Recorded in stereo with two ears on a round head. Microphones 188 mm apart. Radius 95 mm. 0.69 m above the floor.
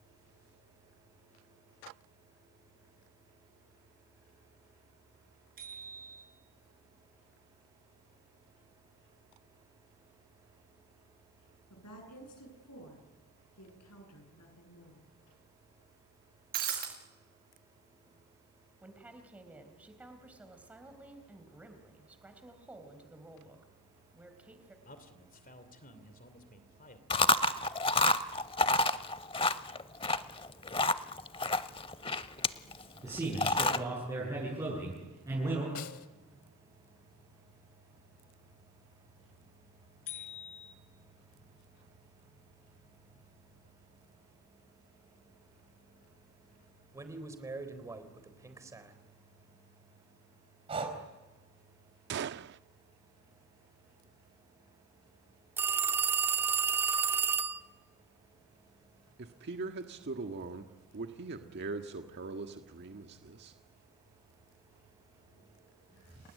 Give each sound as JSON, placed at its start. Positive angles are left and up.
{"t": 5.6, "sound": "a bicycle bell", "side_deg": -45, "distance_m": 8.0}
{"t": 11.7, "sound": "a woman speaking", "side_deg": 85, "distance_m": 9.5}
{"t": 16.5, "sound": "breaking glass", "side_deg": -45, "distance_m": 5.5}
{"t": 18.8, "sound": "a woman speaking", "side_deg": -5, "distance_m": 3.5}
{"t": 24.9, "sound": "a man speaking", "side_deg": 40, "distance_m": 2.5}
{"t": 27.1, "sound": "chewing", "side_deg": 25, "distance_m": 0.6}
{"t": 33.0, "sound": "a man speaking", "side_deg": -15, "distance_m": 9.0}
{"t": 35.8, "sound": "a snare drum", "side_deg": 70, "distance_m": 1.1}
{"t": 40.1, "sound": "a bicycle bell", "side_deg": 70, "distance_m": 6.0}
{"t": 46.9, "sound": "a man speaking", "side_deg": -15, "distance_m": 4.0}
{"t": 50.7, "sound": "breathing", "side_deg": -25, "distance_m": 4.0}
{"t": 52.1, "sound": "a gunshot", "side_deg": -50, "distance_m": 0.5}
{"t": 55.6, "sound": "a phone ringing", "side_deg": -10, "distance_m": 1.0}
{"t": 59.2, "sound": "a man speaking", "side_deg": -50, "distance_m": 1.7}